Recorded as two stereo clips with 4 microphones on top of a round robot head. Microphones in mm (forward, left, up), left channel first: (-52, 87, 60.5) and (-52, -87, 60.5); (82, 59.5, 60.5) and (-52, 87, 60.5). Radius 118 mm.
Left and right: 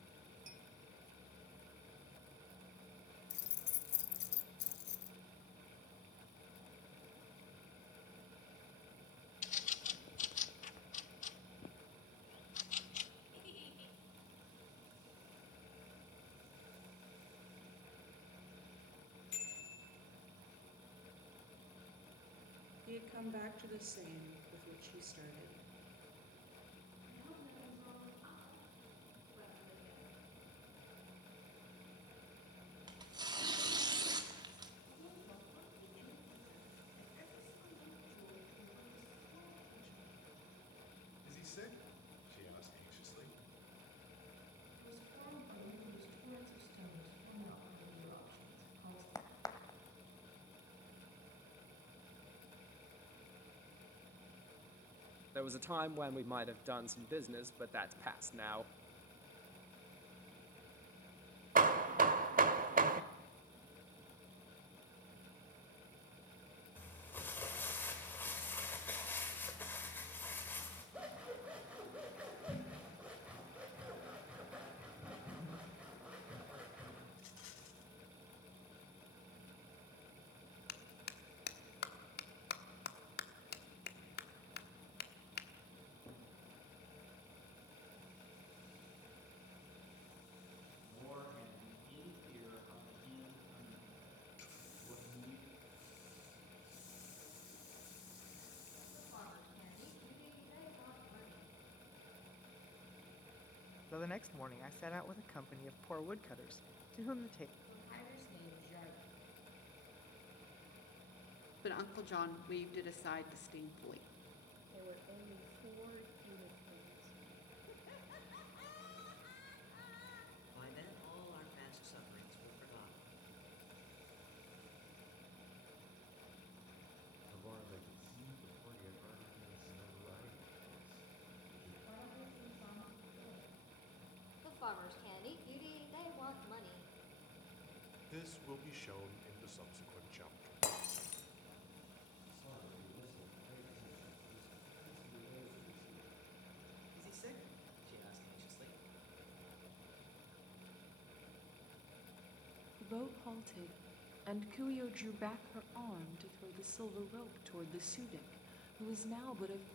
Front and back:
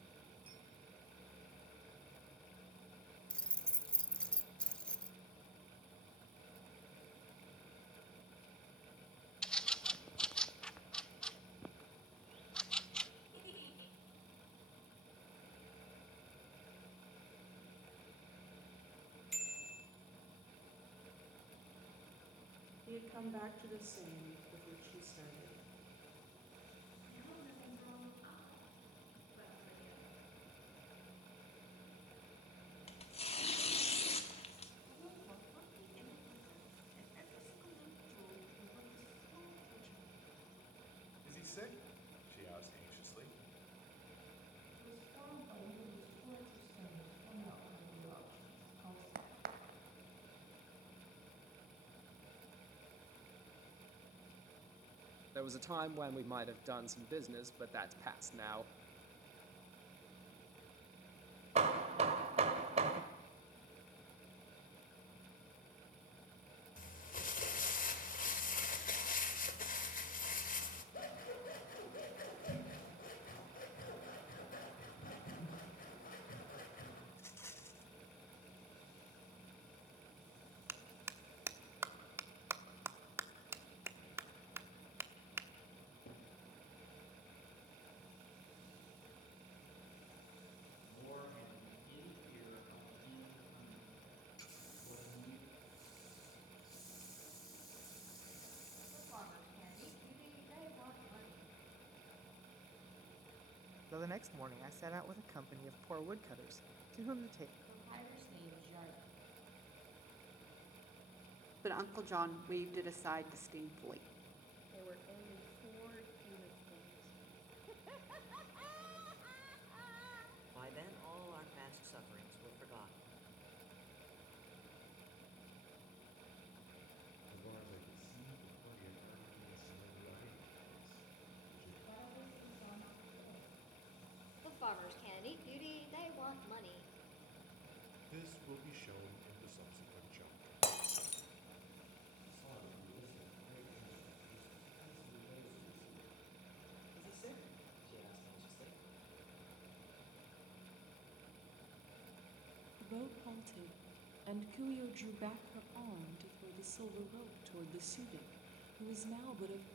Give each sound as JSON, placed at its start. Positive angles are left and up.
{"t": 0.5, "sound": "a clink", "azimuth_deg": -130, "distance_m": 2.0}
{"t": 3.3, "sound": "keys jangling", "azimuth_deg": 70, "distance_m": 0.6}
{"t": 9.4, "sound": "a bird", "azimuth_deg": 70, "distance_m": 0.6}
{"t": 13.3, "sound": "a giggle", "azimuth_deg": 55, "distance_m": 1.9}
{"t": 19.3, "sound": "a bicycle bell", "azimuth_deg": 80, "distance_m": 4.5}
{"t": 22.9, "sound": "a woman speaking", "azimuth_deg": -115, "distance_m": 2.5}
{"t": 27.1, "sound": "a woman speaking", "azimuth_deg": -15, "distance_m": 9.5}
{"t": 32.9, "sound": "tearing paper", "azimuth_deg": -30, "distance_m": 1.7}
{"t": 34.9, "sound": "a woman speaking", "azimuth_deg": 75, "distance_m": 6.5}
{"t": 41.2, "sound": "a man speaking", "azimuth_deg": 65, "distance_m": 3.0}
{"t": 44.8, "sound": "a woman speaking", "azimuth_deg": -115, "distance_m": 5.5}
{"t": 49.1, "sound": "a crack", "azimuth_deg": 160, "distance_m": 1.5}
{"t": 55.4, "sound": "a man speaking", "azimuth_deg": -155, "distance_m": 0.6}
{"t": 61.5, "sound": "hammering", "azimuth_deg": -135, "distance_m": 1.0}
{"t": 66.8, "sound": "crumpling", "azimuth_deg": 10, "distance_m": 1.6}
{"t": 70.9, "sound": "scissors", "azimuth_deg": -5, "distance_m": 3.5}
{"t": 77.1, "sound": "a rattle", "azimuth_deg": 60, "distance_m": 1.1}
{"t": 80.7, "sound": "a clap", "azimuth_deg": 95, "distance_m": 1.3}
{"t": 85.8, "sound": "a cupboard door", "azimuth_deg": 10, "distance_m": 5.5}
{"t": 90.8, "sound": "a man speaking", "azimuth_deg": -5, "distance_m": 7.0}
{"t": 94.4, "sound": "a running tap", "azimuth_deg": 50, "distance_m": 8.5}
{"t": 98.9, "sound": "a woman speaking", "azimuth_deg": 85, "distance_m": 5.5}
{"t": 103.9, "sound": "a man speaking", "azimuth_deg": 160, "distance_m": 0.6}
{"t": 107.6, "sound": "a woman speaking", "azimuth_deg": 120, "distance_m": 5.5}
{"t": 111.6, "sound": "a woman speaking", "azimuth_deg": 100, "distance_m": 1.3}
{"t": 114.7, "sound": "a woman speaking", "azimuth_deg": -95, "distance_m": 1.3}
{"t": 117.7, "sound": "laughter", "azimuth_deg": 90, "distance_m": 1.2}
{"t": 120.5, "sound": "a man speaking", "azimuth_deg": 95, "distance_m": 2.5}
{"t": 127.3, "sound": "a man speaking", "azimuth_deg": -10, "distance_m": 2.0}
{"t": 131.8, "sound": "a woman speaking", "azimuth_deg": 15, "distance_m": 3.5}
{"t": 134.4, "sound": "a woman speaking", "azimuth_deg": 25, "distance_m": 1.8}
{"t": 138.1, "sound": "a man speaking", "azimuth_deg": 180, "distance_m": 2.0}
{"t": 140.6, "sound": "breaking glass", "azimuth_deg": 35, "distance_m": 1.4}
{"t": 142.3, "sound": "a man speaking", "azimuth_deg": 30, "distance_m": 4.5}
{"t": 147.0, "sound": "a man speaking", "azimuth_deg": -70, "distance_m": 3.0}
{"t": 152.8, "sound": "a woman speaking", "azimuth_deg": -175, "distance_m": 1.3}